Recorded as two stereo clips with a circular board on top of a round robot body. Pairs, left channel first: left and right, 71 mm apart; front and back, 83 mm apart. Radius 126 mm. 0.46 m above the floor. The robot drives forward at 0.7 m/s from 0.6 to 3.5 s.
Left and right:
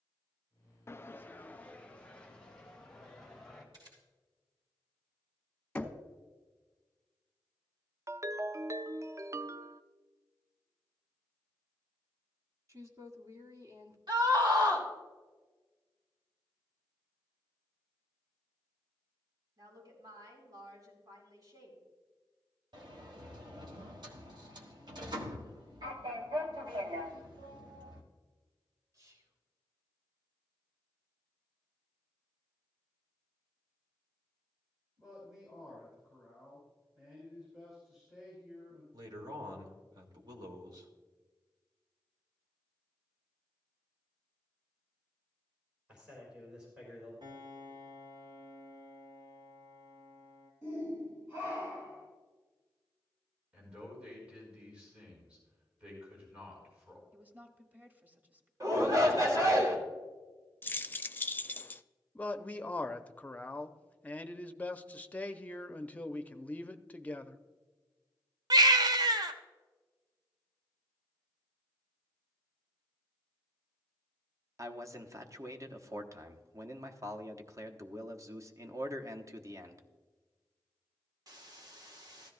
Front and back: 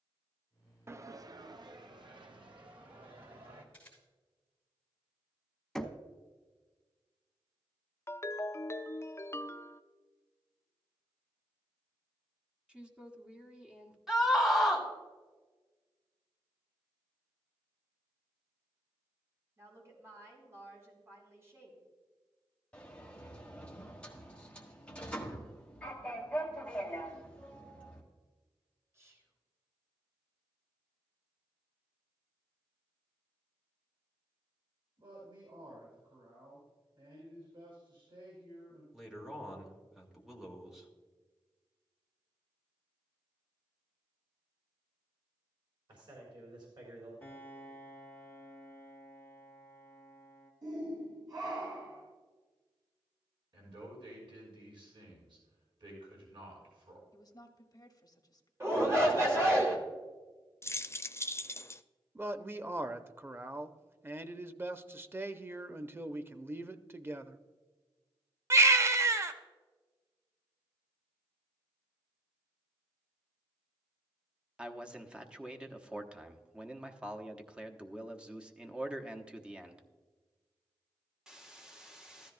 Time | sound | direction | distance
0.9 | a sliding door | 130° left | 0.7 m
3.7 | a camera shutter | 75° right | 3 m
5.8 | knocking | 85° left | 1.1 m
8.1 | a ringtone | 50° right | 0.5 m
12.7 | a woman speaking | 105° right | 1.8 m
14.1 | a scream | 95° right | 5 m
19.6 | a woman speaking | 125° right | 4.5 m
22.7 | a sliding door | 75° right | 1.4 m
28.9 | whispering | 125° right | 3.5 m
35.0 | a man speaking | 175° right | 4.5 m
38.9 | a man speaking | 95° right | 1.9 m
45.9 | a man speaking | 165° right | 3.5 m
47.2 | a piano | 70° right | 1.7 m
50.6 | a shout | 150° right | 4.5 m
53.5 | a man speaking | 165° right | 5 m
57.1 | a woman speaking | 25° right | 1.6 m
58.6 | a shout | 125° right | 3 m
60.6 | keys jangling | 40° left | 0.5 m
62.1 | a man speaking | 140° left | 0.7 m
68.5 | a baby crying | 125° right | 0.6 m
74.6 | a man speaking | 105° right | 1.0 m
81.3 | a hiss | 100° right | 1.3 m